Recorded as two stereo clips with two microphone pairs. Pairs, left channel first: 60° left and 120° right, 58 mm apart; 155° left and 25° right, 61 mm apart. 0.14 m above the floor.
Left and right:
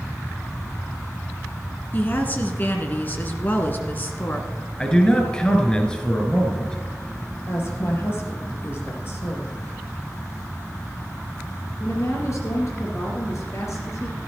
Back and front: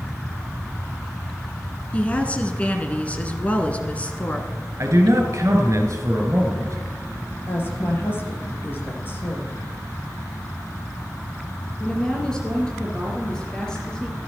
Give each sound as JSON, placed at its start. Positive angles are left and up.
{"t": 1.9, "sound": "a woman speaking", "azimuth_deg": 100, "distance_m": 1.5}
{"t": 4.8, "sound": "a man speaking", "azimuth_deg": -10, "distance_m": 2.5}
{"t": 7.5, "sound": "a woman speaking", "azimuth_deg": 105, "distance_m": 3.0}
{"t": 11.8, "sound": "a woman speaking", "azimuth_deg": 80, "distance_m": 3.0}